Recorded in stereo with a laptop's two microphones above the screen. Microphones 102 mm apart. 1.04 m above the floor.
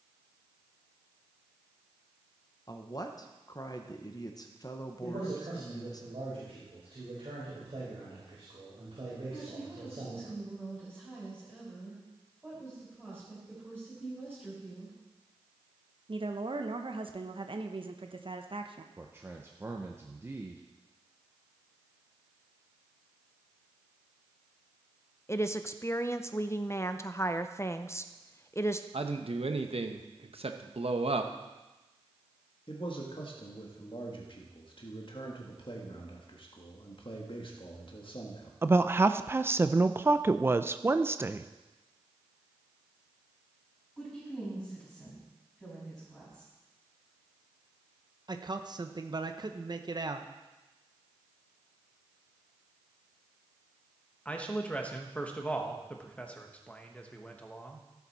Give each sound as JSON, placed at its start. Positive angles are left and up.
{"t": 2.7, "sound": "a woman speaking", "side_deg": 40, "distance_m": 0.9}
{"t": 5.0, "sound": "a man speaking", "side_deg": -60, "distance_m": 4.0}
{"t": 9.3, "sound": "a woman speaking", "side_deg": -15, "distance_m": 3.5}
{"t": 16.1, "sound": "a woman speaking", "side_deg": -55, "distance_m": 0.9}
{"t": 19.0, "sound": "a man speaking", "side_deg": -25, "distance_m": 0.7}
{"t": 25.3, "sound": "a woman speaking", "side_deg": 25, "distance_m": 0.6}
{"t": 28.9, "sound": "a man speaking", "side_deg": -70, "distance_m": 1.0}
{"t": 32.7, "sound": "a man speaking", "side_deg": 55, "distance_m": 1.5}
{"t": 38.6, "sound": "a woman speaking", "side_deg": -25, "distance_m": 0.5}
{"t": 44.0, "sound": "a woman speaking", "side_deg": 0, "distance_m": 6.0}
{"t": 48.3, "sound": "a man speaking", "side_deg": -45, "distance_m": 0.9}
{"t": 54.2, "sound": "a man speaking", "side_deg": 15, "distance_m": 1.0}